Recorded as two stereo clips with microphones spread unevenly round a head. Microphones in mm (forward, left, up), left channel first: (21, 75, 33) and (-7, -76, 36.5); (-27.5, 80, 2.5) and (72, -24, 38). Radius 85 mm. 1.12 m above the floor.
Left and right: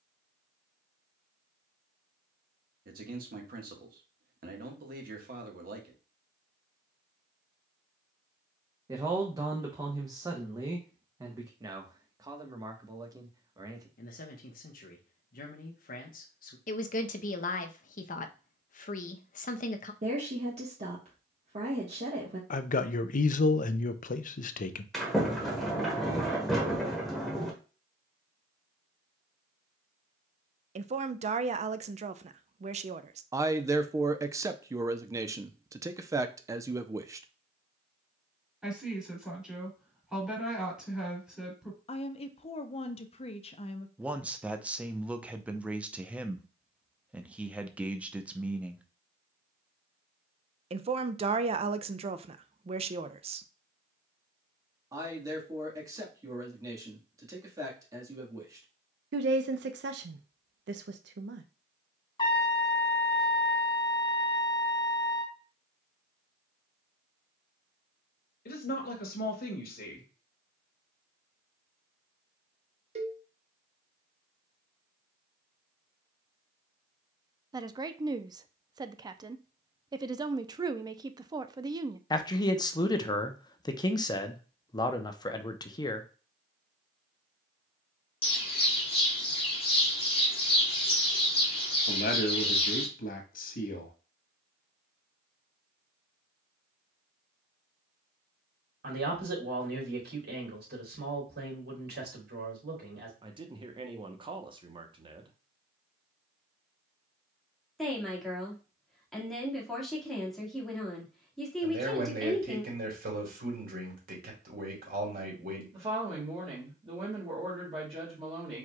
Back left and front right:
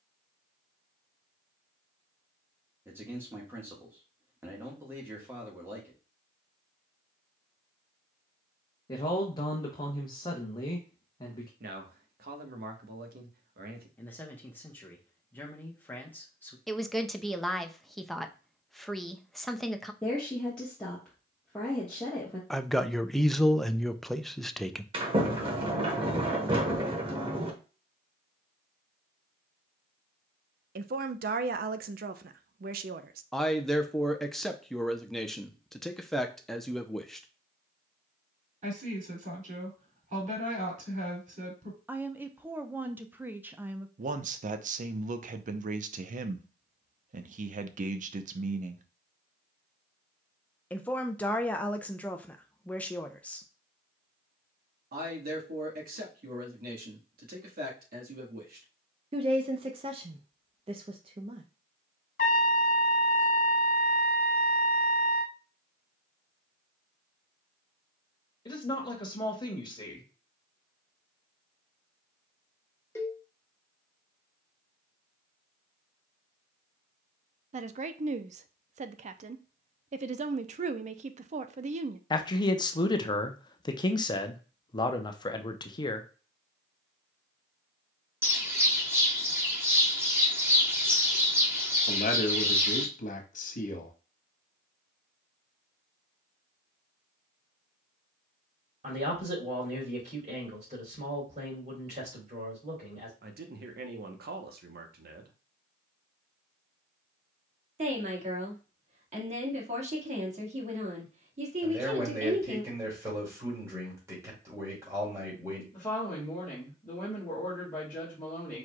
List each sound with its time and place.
2.9 s a man speaking: 125° right, 1.5 m
8.9 s a man speaking: 170° right, 0.9 m
11.6 s a man speaking: 35° right, 1.2 m
14.0 s a man speaking: 60° left, 1.0 m
16.7 s a woman speaking: 45° left, 0.8 m
20.0 s a woman speaking: 145° right, 1.3 m
22.5 s a man speaking: 50° left, 0.6 m
24.9 s a sliding door: 10° right, 1.4 m
30.8 s a woman speaking: 65° right, 0.5 m
33.3 s a man speaking: 160° right, 0.6 m
38.6 s a woman speaking: 15° right, 3 m
41.9 s a woman speaking: 35° left, 0.6 m
44.0 s a man speaking: 20° right, 0.7 m
50.7 s a woman speaking: 150° right, 0.5 m
54.9 s a man speaking: 30° right, 1.6 m
59.1 s a woman speaking: 105° right, 0.5 m
62.2 s a trumpet: 130° left, 0.6 m
68.5 s a woman speaking: 85° left, 1.7 m
73.0 s a cowbell: 145° right, 0.7 m
77.5 s a woman speaking: 55° right, 0.5 m
82.1 s a man speaking: 130° left, 0.6 m
88.2 s a bird: 25° left, 1.6 m
91.9 s a man speaking: 110° left, 1.3 m
98.8 s a man speaking: 95° right, 3 m
103.2 s a man speaking: 45° right, 1.0 m
107.8 s a woman speaking: 10° right, 2 m
111.6 s a man speaking: 120° right, 2.5 m
115.7 s a woman speaking: 155° right, 1.7 m